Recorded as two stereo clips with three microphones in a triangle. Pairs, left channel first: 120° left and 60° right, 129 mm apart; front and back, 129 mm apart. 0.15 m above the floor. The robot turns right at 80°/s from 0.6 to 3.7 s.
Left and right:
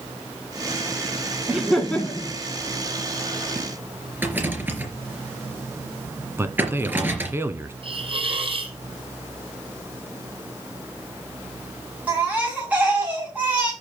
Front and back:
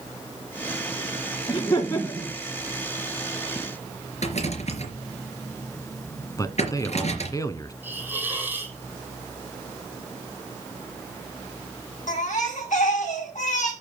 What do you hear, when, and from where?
1.5 s laughter: 10° left, 1.4 m; by 2.3 s 80° left, 1.4 m
4.2 s a rattle: 15° left, 3.5 m
6.4 s a man speaking: 15° right, 1.1 m
7.8 s a hiss: 105° right, 2 m
12.1 s a baby crying: 20° left, 8 m